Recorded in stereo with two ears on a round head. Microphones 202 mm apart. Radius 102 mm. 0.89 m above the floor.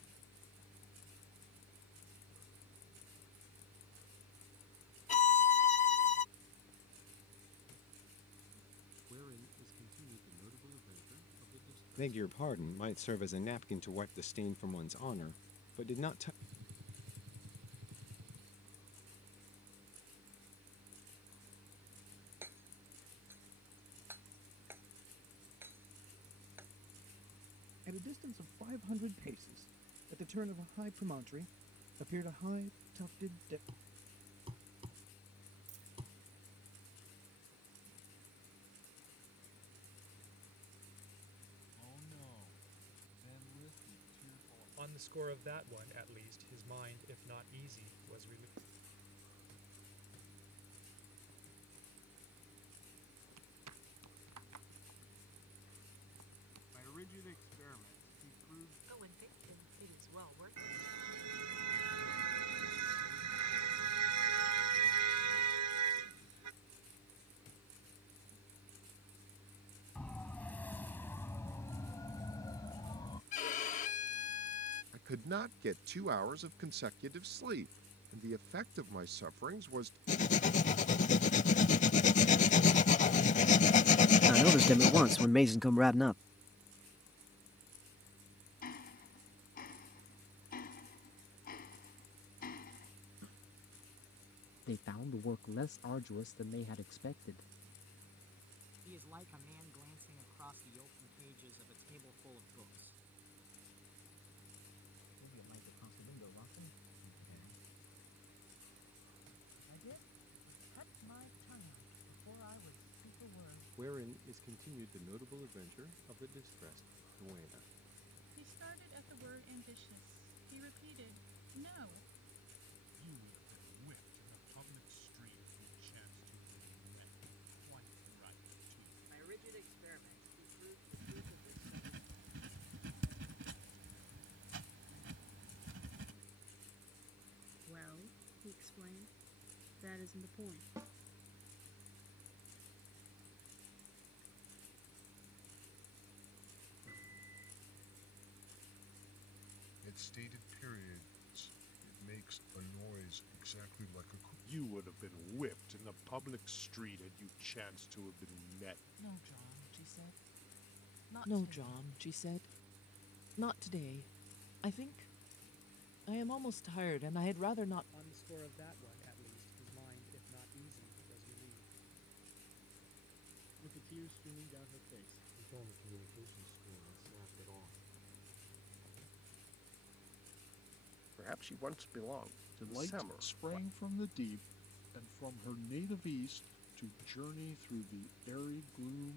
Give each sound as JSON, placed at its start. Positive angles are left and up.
{"t": 5.1, "sound": "a violin", "side_deg": 35}
{"t": 9.1, "sound": "a man speaking", "side_deg": -20}
{"t": 12.0, "sound": "a man speaking", "side_deg": 30}
{"t": 16.4, "sound": "a gunshot", "side_deg": -75}
{"t": 22.4, "sound": "hammering", "side_deg": -10}
{"t": 27.9, "sound": "a man speaking", "side_deg": -35}
{"t": 33.7, "sound": "a thud", "side_deg": -25}
{"t": 35.7, "sound": "a dropped coin", "side_deg": -35}
{"t": 41.8, "sound": "a man speaking", "side_deg": 25}
{"t": 44.8, "sound": "a man speaking", "side_deg": -40}
{"t": 48.6, "sound": "writing", "side_deg": -50}
{"t": 53.3, "sound": "footsteps", "side_deg": -85}
{"t": 56.7, "sound": "a man speaking", "side_deg": 10}
{"t": 58.9, "sound": "a woman speaking", "side_deg": -80}
{"t": 60.6, "sound": "a car horn", "side_deg": -85}
{"t": 70.0, "sound": "a siren", "side_deg": 5}
{"t": 73.3, "sound": "a violin", "side_deg": 30}
{"t": 74.9, "sound": "a man speaking", "side_deg": -45}
{"t": 80.1, "sound": "writing", "side_deg": 30}
{"t": 84.3, "sound": "a man speaking", "side_deg": 0}
{"t": 88.6, "sound": "ticking", "side_deg": 40}
{"t": 93.2, "sound": "a snare drum", "side_deg": -60}
{"t": 94.7, "sound": "a man speaking", "side_deg": 50}
{"t": 98.8, "sound": "a man speaking", "side_deg": -10}
{"t": 105.2, "sound": "a man speaking", "side_deg": 75}
{"t": 109.6, "sound": "a woman speaking", "side_deg": 75}
{"t": 113.8, "sound": "a man speaking", "side_deg": -15}
{"t": 118.4, "sound": "a woman speaking", "side_deg": -60}
{"t": 123.0, "sound": "a man speaking", "side_deg": -65}
{"t": 129.1, "sound": "a man speaking", "side_deg": -65}
{"t": 130.9, "sound": "writing", "side_deg": -55}
{"t": 137.7, "sound": "a woman speaking", "side_deg": -5}
{"t": 140.8, "sound": "a snare drum", "side_deg": -15}
{"t": 146.9, "sound": "a microwave", "side_deg": -10}
{"t": 149.8, "sound": "a man speaking", "side_deg": 55}
{"t": 154.5, "sound": "a man speaking", "side_deg": 5}
{"t": 159.0, "sound": "a woman speaking", "side_deg": 65}
{"t": 161.2, "sound": "a woman speaking", "side_deg": 30}
{"t": 167.9, "sound": "a man speaking", "side_deg": 15}
{"t": 173.6, "sound": "a man speaking", "side_deg": 5}
{"t": 175.4, "sound": "a man speaking", "side_deg": -15}
{"t": 181.2, "sound": "a man speaking", "side_deg": 0}
{"t": 182.6, "sound": "a man speaking", "side_deg": 25}